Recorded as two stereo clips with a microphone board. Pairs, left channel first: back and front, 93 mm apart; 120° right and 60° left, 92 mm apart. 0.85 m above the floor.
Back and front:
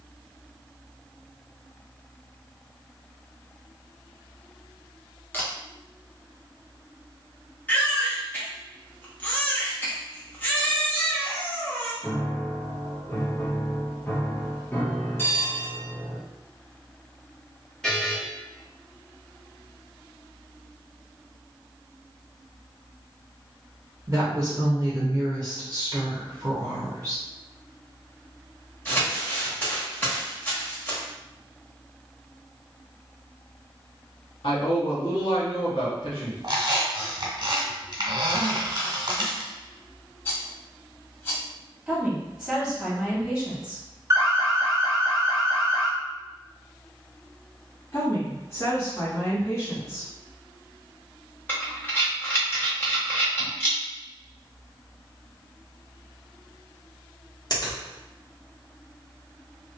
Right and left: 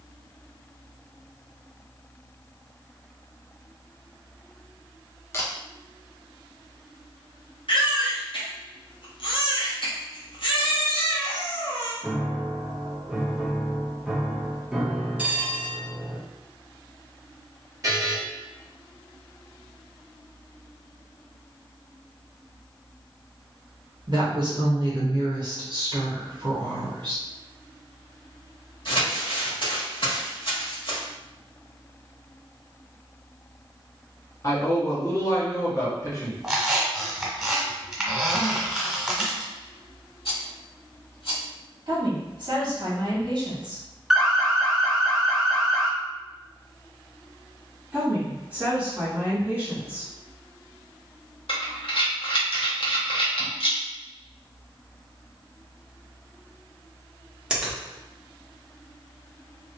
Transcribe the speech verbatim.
That was only the merest starter for ours. I owe what little I know about pitching. Help me, satisfy my impatience. Help me, satisfy my impatience.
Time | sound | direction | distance
5.3 | a camera shutter | 140° right | 1.0 m
7.7 | a baby crying | 110° right | 0.9 m
12.0 | a piano | 140° left | 0.6 m
15.2 | a bell | 125° left | 0.7 m
17.8 | a buzzer | 100° left | 1.3 m
24.1 | a woman speaking | 45° left | 0.9 m
28.9 | crumpling | 115° right | 1.6 m
34.4 | a man speaking | 175° right | 1.2 m
36.4 | a squeak | 25° right | 1.3 m
40.2 | a rattle | 115° right | 1.7 m
41.9 | a woman speaking | 80° left | 1.5 m
44.1 | an alarm | 20° right | 0.8 m
47.9 | a woman speaking | 130° left | 1.7 m
51.5 | breathing | 115° right | 1.0 m
57.5 | a finger snap | 140° left | 1.1 m